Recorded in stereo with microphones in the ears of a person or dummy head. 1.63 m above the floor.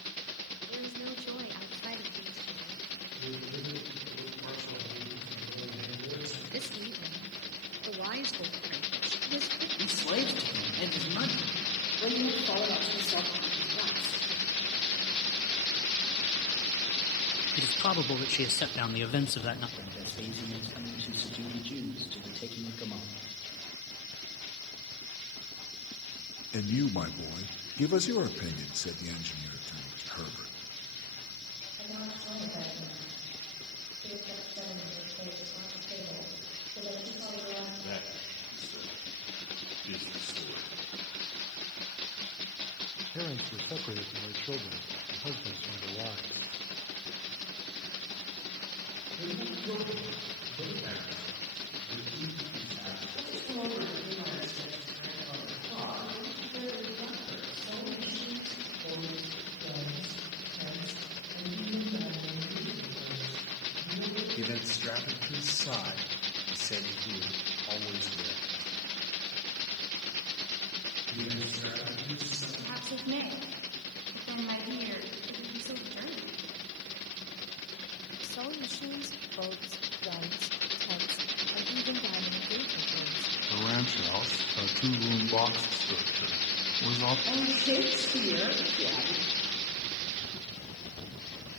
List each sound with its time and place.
0.7 s a woman speaking: 70° right (ahead or behind), 1.5 m; by 2.8 s 10° right (ahead or behind), 1.6 m
3.2 s a man speaking: 85° right, 5 m
6.5 s a woman speaking: 55° right (ahead or behind), 1.0 m
9.8 s a man speaking: 60° left (ahead or behind), 3 m
12.0 s a woman speaking: 40° left (ahead or behind), 4 m
17.6 s a man speaking: 45° left (ahead or behind), 0.7 m
19.8 s a man speaking: 10° left (ahead or behind), 2.5 m
26.5 s a man speaking: 55° left (ahead or behind), 0.7 m
31.8 s a woman speaking: 30° right (ahead or behind), 6.5 m
37.8 s a man speaking: 70° left (ahead or behind), 1.9 m
43.1 s a man speaking: 10° left (ahead or behind), 1.1 m
49.2 s a man speaking: 25° right (ahead or behind), 7 m
53.1 s a man speaking: 30° right (ahead or behind), 9.5 m
57.5 s a woman speaking: 50° right (ahead or behind), 8.5 m
64.4 s a man speaking: 15° left (ahead or behind), 2 m
71.1 s a man speaking: 65° right (ahead or behind), 9.5 m
72.6 s a woman speaking: 75° right (ahead or behind), 3 m
78.2 s a woman speaking: 60° left (ahead or behind), 0.9 m
83.5 s a man speaking: 35° left (ahead or behind), 1.0 m
87.3 s a woman speaking: 10° right (ahead or behind), 3.5 m